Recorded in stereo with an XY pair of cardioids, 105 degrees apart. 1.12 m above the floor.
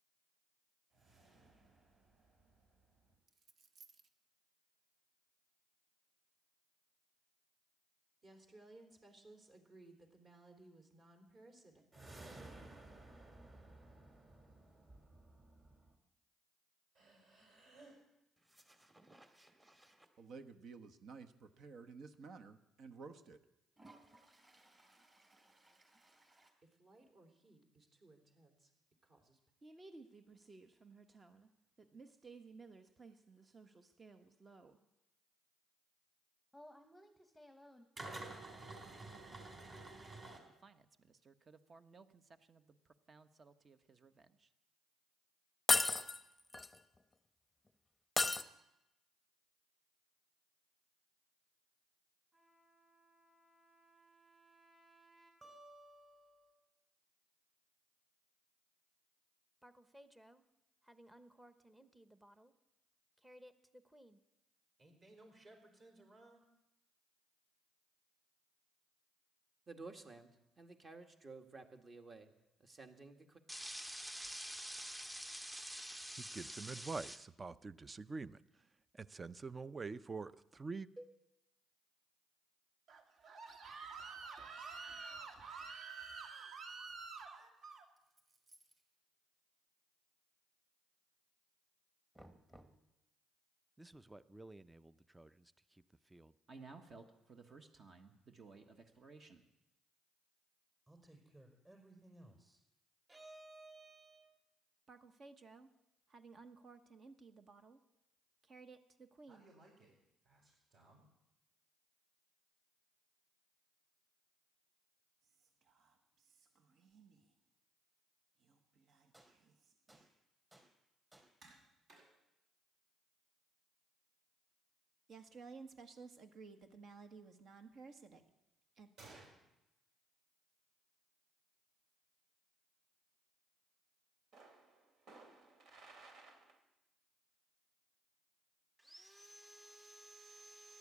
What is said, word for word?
The Australian specialists agreed that the malady was non-parasitic. A leg of veal is nice prepared in this manner and roasted. If light or heat is too intense, it causes pain. He immediately perceived from her tone that Miss Daisy Miller's place in the social scale was low. Oh, I'm willing to stay alone. The finance minister could have formed no conception of the profound subtlety of his revenge. Barkilphedro, having uncorked and emptied the bottle, carried it to the queen. Ain't they no Shepherdsons around? The door slammed, and the carriage drove rapidly away, ascending the quick... He gives them advice about their disagreement, and sends them away for three... This was what really enabled the Trojans to keep the field. I now felt, for the first time, the joy of exploration. I'll take care of everything else. Barkilphedro, having uncorked and emptied the bottle, carried it to the queen. How do you like it? Asked Tom. Stop screaming. Your blood is... The Australian specialists agreed that the malady was non-parasitic, and...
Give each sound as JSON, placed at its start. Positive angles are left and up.
{"t": 0.9, "sound": "a whoosh", "azimuth_deg": -50, "distance_m": 6.5}
{"t": 3.3, "sound": "a dropped coin", "azimuth_deg": -50, "distance_m": 1.2}
{"t": 8.2, "sound": "a woman speaking", "azimuth_deg": -40, "distance_m": 3.5}
{"t": 11.9, "sound": "a whoosh", "azimuth_deg": -30, "distance_m": 3.0}
{"t": 16.9, "sound": "breathing", "azimuth_deg": -60, "distance_m": 7.0}
{"t": 18.4, "sound": "a squeak", "azimuth_deg": -15, "distance_m": 2.0}
{"t": 20.2, "sound": "a man speaking", "azimuth_deg": -60, "distance_m": 1.2}
{"t": 23.8, "sound": "a toilet flushing", "azimuth_deg": -20, "distance_m": 3.5}
{"t": 26.6, "sound": "a woman speaking", "azimuth_deg": -40, "distance_m": 3.5}
{"t": 29.6, "sound": "a woman speaking", "azimuth_deg": -25, "distance_m": 1.0}
{"t": 36.5, "sound": "a woman speaking", "azimuth_deg": 5, "distance_m": 1.2}
{"t": 38.0, "sound": "a drill", "azimuth_deg": -35, "distance_m": 4.0}
{"t": 40.5, "sound": "a man speaking", "azimuth_deg": -35, "distance_m": 1.0}
{"t": 45.7, "sound": "breaking glass", "azimuth_deg": 15, "distance_m": 0.8}
{"t": 52.3, "sound": "a trumpet", "azimuth_deg": -25, "distance_m": 5.0}
{"t": 55.4, "sound": "a guitar", "azimuth_deg": -30, "distance_m": 5.5}
{"t": 59.6, "sound": "a woman speaking", "azimuth_deg": -10, "distance_m": 1.2}
{"t": 64.8, "sound": "a man speaking", "azimuth_deg": -35, "distance_m": 4.5}
{"t": 69.7, "sound": "a man speaking", "azimuth_deg": -30, "distance_m": 1.9}
{"t": 73.5, "sound": "frying", "azimuth_deg": -5, "distance_m": 0.8}
{"t": 76.2, "sound": "a man speaking", "azimuth_deg": -25, "distance_m": 0.5}
{"t": 81.0, "sound": "a cowbell", "azimuth_deg": -30, "distance_m": 2.0}
{"t": 82.9, "sound": "a scream", "azimuth_deg": -50, "distance_m": 2.0}
{"t": 88.0, "sound": "a dropped coin", "azimuth_deg": -35, "distance_m": 4.5}
{"t": 92.2, "sound": "knocking", "azimuth_deg": -10, "distance_m": 1.7}
{"t": 93.8, "sound": "a man speaking", "azimuth_deg": -10, "distance_m": 0.5}
{"t": 96.5, "sound": "a man speaking", "azimuth_deg": -40, "distance_m": 1.4}
{"t": 100.9, "sound": "a man speaking", "azimuth_deg": -10, "distance_m": 5.0}
{"t": 103.1, "sound": "a violin", "azimuth_deg": -30, "distance_m": 3.5}
{"t": 104.9, "sound": "a woman speaking", "azimuth_deg": -45, "distance_m": 1.1}
{"t": 109.3, "sound": "a man speaking", "azimuth_deg": -55, "distance_m": 5.0}
{"t": 115.2, "sound": "whispering", "azimuth_deg": -60, "distance_m": 1.4}
{"t": 119.1, "sound": "a gunshot", "azimuth_deg": -10, "distance_m": 4.5}
{"t": 121.4, "sound": "tapping", "azimuth_deg": -65, "distance_m": 7.0}
{"t": 125.1, "sound": "a woman speaking", "azimuth_deg": -60, "distance_m": 1.9}
{"t": 129.0, "sound": "a gunshot", "azimuth_deg": -60, "distance_m": 5.0}
{"t": 134.3, "sound": "a pop", "azimuth_deg": -65, "distance_m": 3.0}
{"t": 138.8, "sound": "sawing", "azimuth_deg": -10, "distance_m": 0.9}